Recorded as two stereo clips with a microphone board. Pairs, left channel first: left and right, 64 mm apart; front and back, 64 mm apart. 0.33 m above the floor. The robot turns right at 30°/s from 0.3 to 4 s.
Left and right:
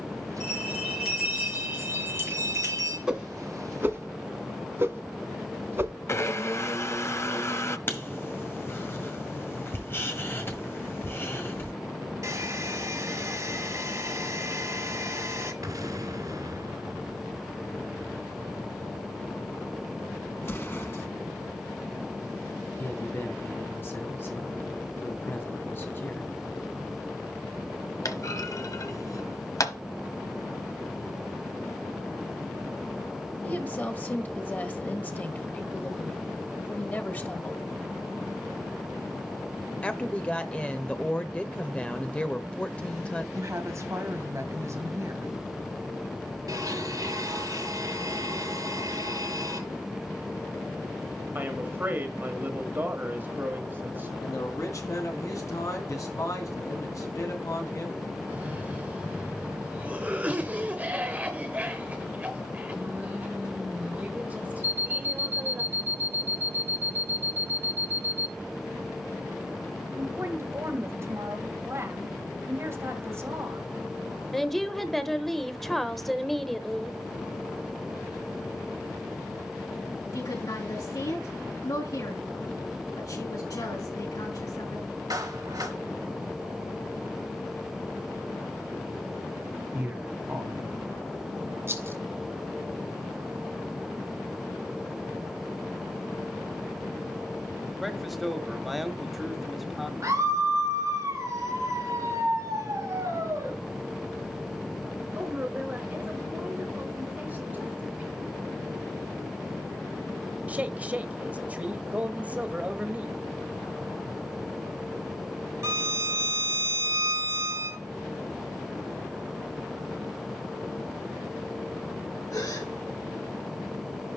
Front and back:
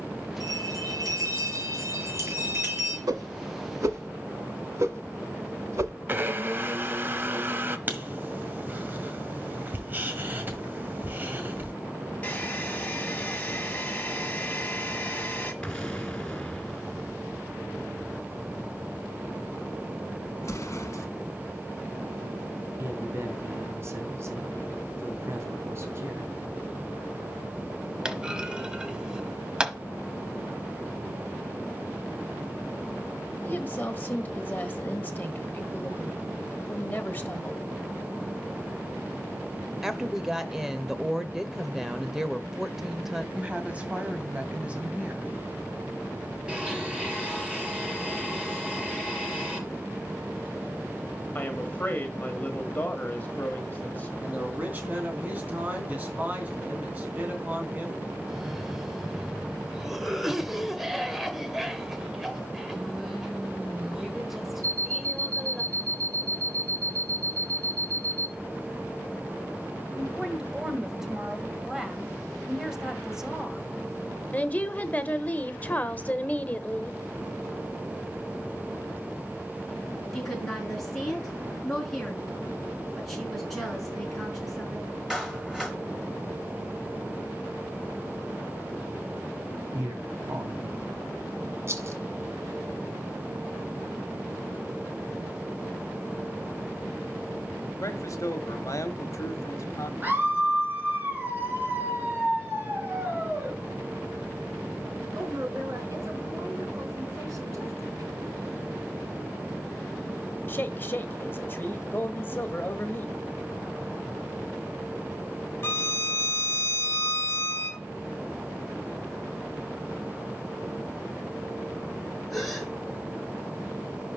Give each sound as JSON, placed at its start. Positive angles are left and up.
{"t": 0.4, "sound": "a bell", "azimuth_deg": 160, "distance_m": 4.0}
{"t": 3.1, "sound": "a whoosh", "azimuth_deg": -170, "distance_m": 1.0}
{"t": 6.1, "sound": "a blender", "azimuth_deg": 125, "distance_m": 0.7}
{"t": 7.9, "sound": "writing", "azimuth_deg": 130, "distance_m": 1.8}
{"t": 12.2, "sound": "a hair dryer", "azimuth_deg": -65, "distance_m": 1.4}
{"t": 15.6, "sound": "an explosion", "azimuth_deg": -75, "distance_m": 2.0}
{"t": 20.4, "sound": "an explosion", "azimuth_deg": 40, "distance_m": 1.2}
{"t": 22.8, "sound": "a man speaking", "azimuth_deg": 140, "distance_m": 2.5}
{"t": 28.1, "sound": "a clunk", "azimuth_deg": 105, "distance_m": 1.1}
{"t": 33.4, "sound": "a woman speaking", "azimuth_deg": 45, "distance_m": 1.5}
{"t": 39.8, "sound": "a woman speaking", "azimuth_deg": 110, "distance_m": 0.9}
{"t": 43.3, "sound": "a woman speaking", "azimuth_deg": -115, "distance_m": 2.0}
{"t": 46.5, "sound": "a blender", "azimuth_deg": -110, "distance_m": 5.0}
{"t": 51.4, "sound": "a woman speaking", "azimuth_deg": -50, "distance_m": 1.4}
{"t": 54.2, "sound": "a man speaking", "azimuth_deg": 115, "distance_m": 3.0}
{"t": 58.3, "sound": "a cough", "azimuth_deg": -100, "distance_m": 1.1}
{"t": 64.6, "sound": "an alarm clock", "azimuth_deg": -50, "distance_m": 0.5}
{"t": 69.9, "sound": "a woman speaking", "azimuth_deg": -105, "distance_m": 1.8}
{"t": 74.3, "sound": "a woman speaking", "azimuth_deg": 5, "distance_m": 0.9}
{"t": 80.1, "sound": "a woman speaking", "azimuth_deg": 85, "distance_m": 4.5}
{"t": 85.1, "sound": "a clap", "azimuth_deg": -95, "distance_m": 5.5}
{"t": 89.7, "sound": "a man speaking", "azimuth_deg": -150, "distance_m": 2.0}
{"t": 91.7, "sound": "a rattle", "azimuth_deg": -135, "distance_m": 1.4}
{"t": 97.8, "sound": "a man speaking", "azimuth_deg": 0, "distance_m": 1.3}
{"t": 100.0, "sound": "a scream", "azimuth_deg": -120, "distance_m": 4.5}
{"t": 105.2, "sound": "a woman speaking", "azimuth_deg": -150, "distance_m": 3.0}
{"t": 110.5, "sound": "a man speaking", "azimuth_deg": -40, "distance_m": 1.1}
{"t": 115.6, "sound": "a violin", "azimuth_deg": -50, "distance_m": 0.6}
{"t": 122.3, "sound": "a gasp", "azimuth_deg": 85, "distance_m": 4.0}